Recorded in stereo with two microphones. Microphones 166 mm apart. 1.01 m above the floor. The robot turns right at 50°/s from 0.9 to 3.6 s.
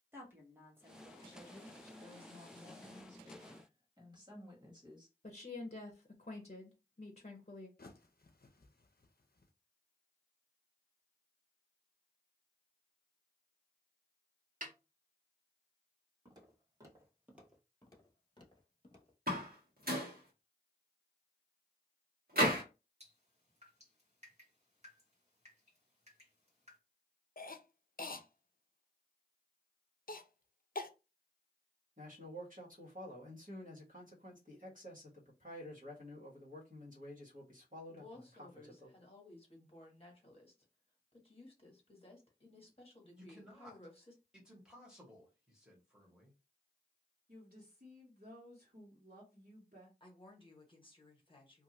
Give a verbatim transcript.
Stop your nonsense, children. And some witnesses. But she and death, acquainted, meet tranquilly. National workshops will follow, and soon, as a consequence, the excess of the proprietor's revenue over the workingmen's wages will be swallowed up in the coffers of the... had always been born naturalists, but Eustace possessed in a special degree the power of system. It's impossible, he said firmly. You've deceived those who love you best. I warned you against your infatuation.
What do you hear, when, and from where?
0.1 s a woman speaking: 165° right, 1.2 m; by 1.9 s 115° right, 1.2 m
2.0 s a woman speaking: 110° right, 1.6 m; by 5.1 s 30° right, 1.6 m
5.2 s a woman speaking: 45° left (ahead or behind), 0.7 m
7.8 s a bird: 65° left (ahead or behind), 0.6 m
14.6 s a snare drum: 55° right (ahead or behind), 0.8 m
16.2 s footsteps: 25° right (ahead or behind), 1.9 m; by 17.6 s centre (ahead or behind), 1.0 m
17.8 s footsteps: 20° left (ahead or behind), 1.1 m; by 19.2 s 35° left (ahead or behind), 1.2 m
19.3 s a door slam: 65° right (ahead or behind), 1.2 m
23.0 s dripping: 40° right (ahead or behind), 1.5 m
27.4 s a cough: 60° left (ahead or behind), 0.5 m
32.0 s a man speaking: 55° right (ahead or behind), 1.4 m
37.9 s a woman speaking: 35° left (ahead or behind), 1.2 m
43.1 s a man speaking: 5° right (ahead or behind), 1.4 m
47.3 s a woman speaking: 65° right (ahead or behind), 1.4 m
50.0 s a woman speaking: 30° left (ahead or behind), 1.2 m